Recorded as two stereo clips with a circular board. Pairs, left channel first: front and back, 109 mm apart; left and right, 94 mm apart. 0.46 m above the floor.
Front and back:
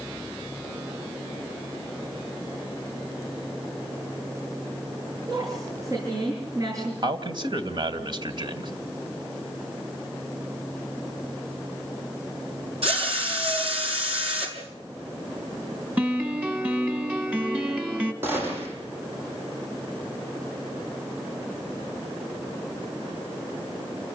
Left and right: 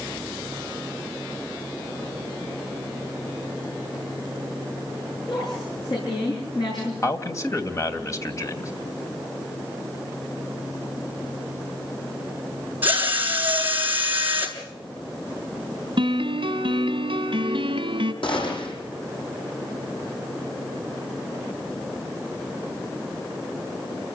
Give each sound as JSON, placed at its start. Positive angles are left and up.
{"t": 5.3, "sound": "a woman speaking", "azimuth_deg": 125, "distance_m": 6.5}
{"t": 7.0, "sound": "a man speaking", "azimuth_deg": 140, "distance_m": 2.5}
{"t": 12.8, "sound": "a drill", "azimuth_deg": -160, "distance_m": 6.5}
{"t": 16.0, "sound": "a piano", "azimuth_deg": -110, "distance_m": 2.0}
{"t": 18.2, "sound": "a gunshot", "azimuth_deg": 110, "distance_m": 7.5}